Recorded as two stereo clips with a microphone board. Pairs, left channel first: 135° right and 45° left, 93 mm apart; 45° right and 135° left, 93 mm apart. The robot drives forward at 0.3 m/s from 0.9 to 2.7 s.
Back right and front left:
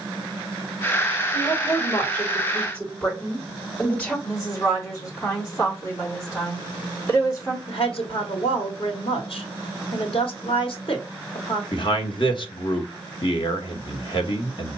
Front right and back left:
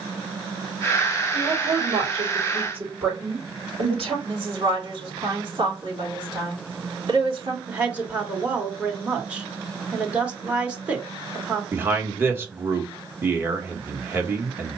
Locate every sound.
1.3 s a woman speaking: 150° left, 4 m; by 4.2 s 155° left, 4 m
4.2 s a woman speaking: 165° left, 3.5 m
7.7 s a woman speaking: 150° right, 1.3 m
11.7 s a man speaking: 160° right, 1.2 m